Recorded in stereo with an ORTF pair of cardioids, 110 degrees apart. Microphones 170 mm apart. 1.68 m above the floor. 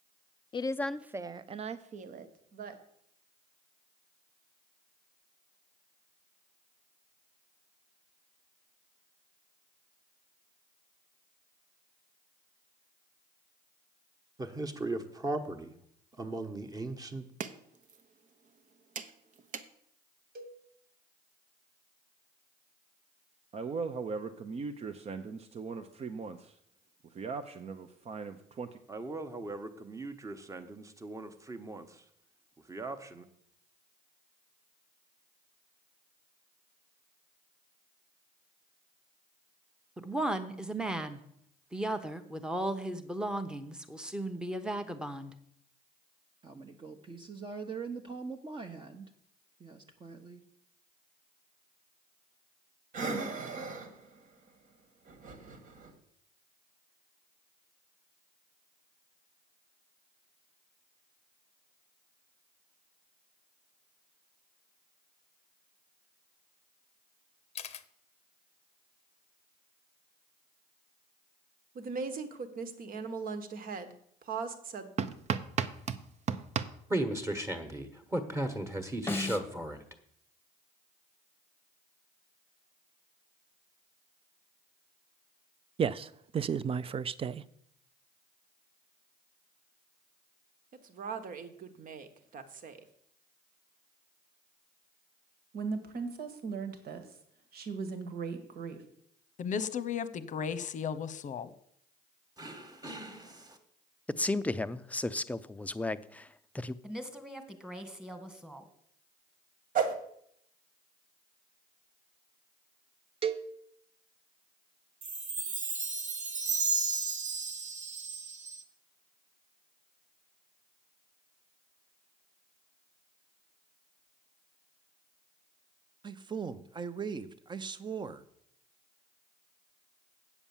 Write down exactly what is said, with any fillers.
It is unfair, and I feel it, but the history of property among the ancient I will, however, commute your sentence to one of three months, with the option of a fine of twenty. I will, however, commute your sentence to one of three months, with the option. But one is a man, the other, with all his belongings, will soon be a vagabond. How many gold pieces are there in the palm of my hand? He asked quietly. With amazing quickness, the animal lunged ahead, paused suddenly. Pray, Mister Shandy, what patent has he to show for it? Yes, this is my first day. It's rather a good make, that's safe. When the princess learned this, she was in great grief. The mystery of the Grey Seal was solved. It seemed to him, so skillful was Weg, that he... The mystery of the Grey Seal was solved. I foamed, I raved, I swore.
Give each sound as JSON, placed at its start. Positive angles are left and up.
{"t": 0.5, "sound": "a woman speaking", "azimuth_deg": 30, "distance_m": 0.6}
{"t": 14.4, "sound": "a man speaking", "azimuth_deg": -20, "distance_m": 1.3}
{"t": 17.4, "sound": "chopping", "azimuth_deg": -50, "distance_m": 0.9}
{"t": 20.4, "sound": "a cowbell", "azimuth_deg": -65, "distance_m": 1.8}
{"t": 23.5, "sound": "a man speaking", "azimuth_deg": -40, "distance_m": 0.7}
{"t": 28.9, "sound": "a man speaking", "azimuth_deg": -20, "distance_m": 1.1}
{"t": 40.0, "sound": "a woman speaking", "azimuth_deg": -5, "distance_m": 0.9}
{"t": 46.4, "sound": "a woman speaking", "azimuth_deg": -30, "distance_m": 1.0}
{"t": 52.9, "sound": "breathing", "azimuth_deg": -50, "distance_m": 1.6}
{"t": 67.5, "sound": "a camera shutter", "azimuth_deg": 40, "distance_m": 0.7}
{"t": 71.8, "sound": "a woman speaking", "azimuth_deg": -55, "distance_m": 1.4}
{"t": 75.0, "sound": "hammering", "azimuth_deg": -45, "distance_m": 0.7}
{"t": 76.9, "sound": "a man speaking", "azimuth_deg": -15, "distance_m": 1.4}
{"t": 79.1, "sound": "a snare drum", "azimuth_deg": 15, "distance_m": 1.0}
{"t": 85.8, "sound": "a man speaking", "azimuth_deg": -35, "distance_m": 0.5}
{"t": 90.7, "sound": "a woman speaking", "azimuth_deg": -55, "distance_m": 1.4}
{"t": 95.5, "sound": "a woman speaking", "azimuth_deg": -65, "distance_m": 1.7}
{"t": 99.4, "sound": "a woman speaking", "azimuth_deg": 45, "distance_m": 0.8}
{"t": 102.4, "sound": "throat clearing", "azimuth_deg": -20, "distance_m": 1.5}
{"t": 104.1, "sound": "a man speaking", "azimuth_deg": 10, "distance_m": 0.5}
{"t": 106.8, "sound": "a woman speaking", "azimuth_deg": -5, "distance_m": 1.6}
{"t": 109.8, "sound": "a whoosh", "azimuth_deg": -55, "distance_m": 1.6}
{"t": 113.2, "sound": "a cowbell", "azimuth_deg": -35, "distance_m": 0.9}
{"t": 115.0, "sound": "a chime", "azimuth_deg": -50, "distance_m": 1.6}
{"t": 126.0, "sound": "a man speaking", "azimuth_deg": -25, "distance_m": 0.8}